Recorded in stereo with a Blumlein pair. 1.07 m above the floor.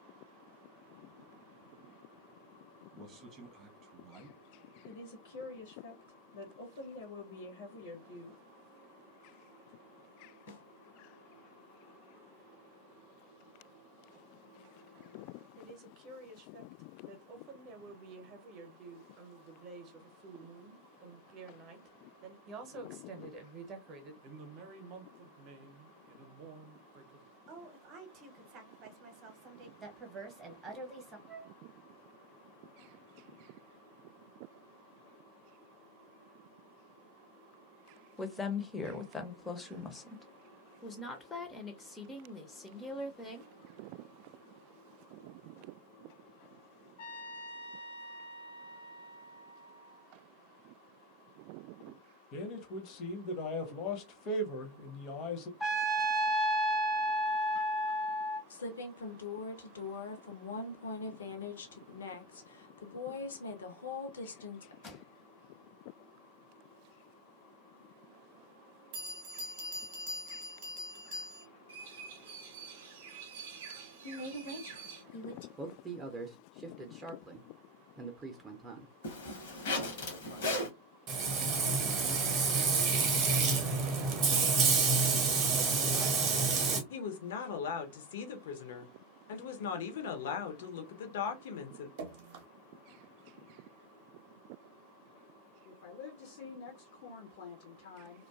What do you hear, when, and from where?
2.9 s a man speaking: 25° right, 1.0 m
4.8 s a woman speaking: 65° left, 0.7 m
10.5 s a snare drum: 60° left, 0.9 m
15.6 s a woman speaking: 35° right, 0.7 m
22.5 s a woman speaking: 30° right, 0.8 m
24.2 s a man speaking: 40° right, 0.7 m
27.5 s a woman speaking: 35° right, 0.8 m
29.8 s a woman speaking: 20° right, 0.8 m
31.3 s a flute: 10° right, 0.8 m
38.2 s a woman speaking: 15° left, 0.6 m
40.8 s a woman speaking: 15° left, 0.5 m
47.0 s a trumpet: 60° left, 0.6 m
52.3 s a man speaking: 35° left, 0.6 m
55.6 s a trumpet: straight ahead, 0.7 m
58.5 s a woman speaking: 70° left, 0.6 m
64.8 s a pop: 20° left, 0.7 m
68.9 s a bell: 45° right, 0.8 m
71.7 s a bird: 60° right, 0.5 m
74.0 s a woman speaking: 60° left, 0.9 m
75.6 s a man speaking: 20° right, 0.5 m
79.0 s a zipper: 65° left, 0.9 m
81.1 s frying: 35° right, 0.8 m
86.9 s a woman speaking: 60° left, 0.6 m
92.0 s dripping: 50° right, 0.7 m
95.7 s a woman speaking: 55° left, 0.5 m